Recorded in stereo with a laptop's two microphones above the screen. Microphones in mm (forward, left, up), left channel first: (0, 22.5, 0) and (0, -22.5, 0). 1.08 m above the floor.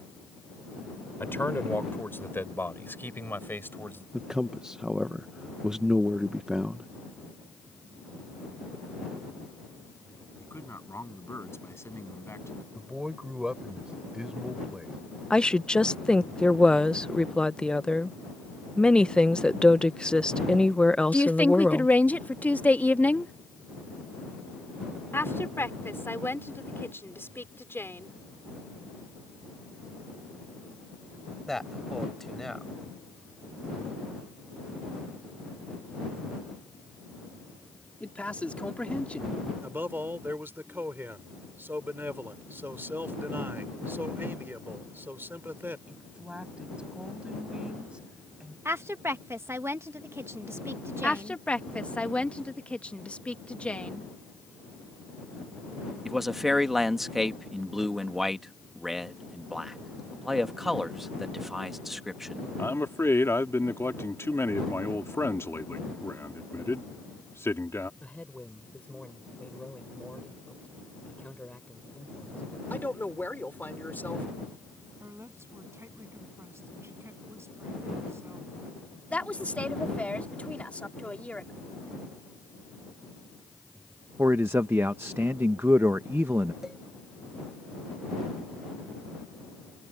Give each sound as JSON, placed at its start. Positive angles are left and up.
{"t": 1.2, "sound": "a man speaking", "side_deg": 55}
{"t": 4.1, "sound": "a man speaking", "side_deg": -15}
{"t": 10.4, "sound": "a man speaking", "side_deg": 90}
{"t": 12.8, "sound": "a man speaking", "side_deg": -20}
{"t": 15.3, "sound": "a woman speaking", "side_deg": 20}
{"t": 21.1, "sound": "a woman speaking", "side_deg": 40}
{"t": 25.1, "sound": "a woman speaking", "side_deg": 65}
{"t": 31.5, "sound": "a man speaking", "side_deg": 10}
{"t": 38.0, "sound": "a man speaking", "side_deg": 30}
{"t": 39.6, "sound": "a man speaking", "side_deg": -55}
{"t": 45.9, "sound": "a woman speaking", "side_deg": -20}
{"t": 48.6, "sound": "a woman speaking", "side_deg": -75}
{"t": 51.0, "sound": "a woman speaking", "side_deg": 30}
{"t": 56.0, "sound": "a man speaking", "side_deg": -10}
{"t": 62.6, "sound": "a man speaking", "side_deg": 80}
{"t": 68.0, "sound": "a man speaking", "side_deg": 30}
{"t": 72.7, "sound": "a woman speaking", "side_deg": 45}
{"t": 75.0, "sound": "a woman speaking", "side_deg": -90}
{"t": 79.1, "sound": "a woman speaking", "side_deg": 35}
{"t": 84.2, "sound": "a man speaking", "side_deg": -65}
{"t": 86.6, "sound": "a cowbell", "side_deg": -10}